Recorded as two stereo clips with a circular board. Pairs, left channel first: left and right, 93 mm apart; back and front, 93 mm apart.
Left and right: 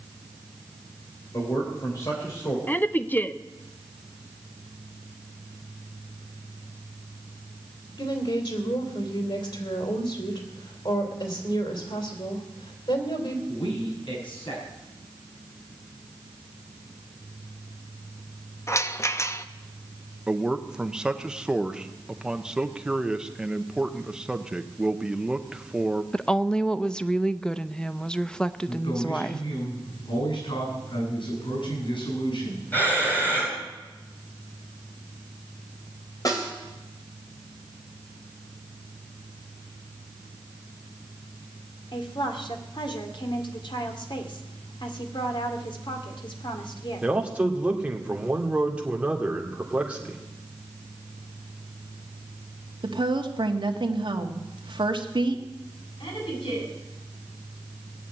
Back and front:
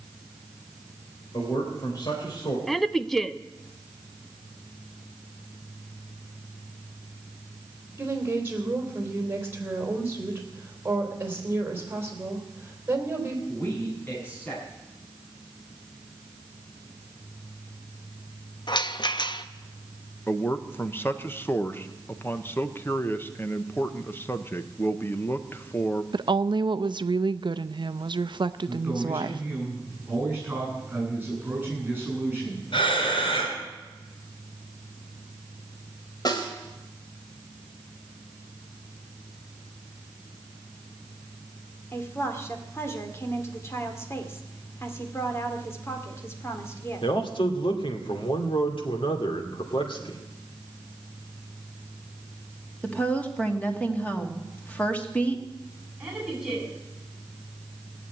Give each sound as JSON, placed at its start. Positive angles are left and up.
{"t": 1.3, "sound": "a man speaking", "azimuth_deg": 140, "distance_m": 3.5}
{"t": 2.7, "sound": "a woman speaking", "azimuth_deg": 100, "distance_m": 0.6}
{"t": 8.0, "sound": "a woman speaking", "azimuth_deg": 65, "distance_m": 3.0}
{"t": 13.5, "sound": "a man speaking", "azimuth_deg": 115, "distance_m": 6.5}
{"t": 18.7, "sound": "a rattle", "azimuth_deg": 150, "distance_m": 0.7}
{"t": 20.3, "sound": "a man speaking", "azimuth_deg": -160, "distance_m": 0.8}
{"t": 26.1, "sound": "a woman speaking", "azimuth_deg": 10, "distance_m": 0.6}
{"t": 28.7, "sound": "a man speaking", "azimuth_deg": 70, "distance_m": 9.0}
{"t": 32.7, "sound": "breathing", "azimuth_deg": 160, "distance_m": 5.5}
{"t": 36.2, "sound": "a snare drum", "azimuth_deg": 140, "distance_m": 3.5}
{"t": 41.9, "sound": "a woman speaking", "azimuth_deg": 120, "distance_m": 2.0}
{"t": 47.0, "sound": "a man speaking", "azimuth_deg": -165, "distance_m": 2.0}
{"t": 52.8, "sound": "a woman speaking", "azimuth_deg": -110, "distance_m": 1.8}
{"t": 56.0, "sound": "a woman speaking", "azimuth_deg": 80, "distance_m": 6.5}